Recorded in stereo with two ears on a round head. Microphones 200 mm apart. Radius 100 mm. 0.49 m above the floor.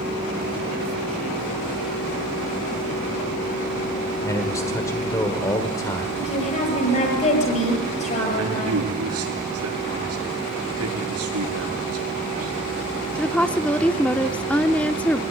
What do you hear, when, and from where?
4.2 s a man speaking: 15° left (ahead or behind), 1.8 m
6.2 s a woman speaking: 35° left (ahead or behind), 9.5 m
8.4 s a man speaking: 75° right (ahead or behind), 7.5 m
13.2 s a woman speaking: 5° left (ahead or behind), 0.9 m